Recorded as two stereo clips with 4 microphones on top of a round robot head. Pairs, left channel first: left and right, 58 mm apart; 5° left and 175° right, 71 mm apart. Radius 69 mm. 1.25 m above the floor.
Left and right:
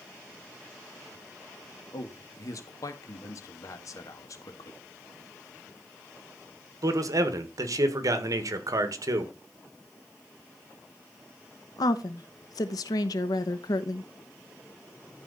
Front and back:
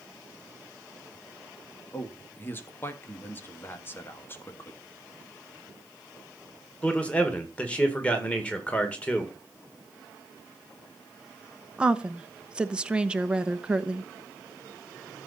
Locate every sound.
1.9 s a man speaking: 60° left, 1.8 m
6.8 s a man speaking: 70° right, 1.7 m
11.8 s a woman speaking: 105° left, 1.0 m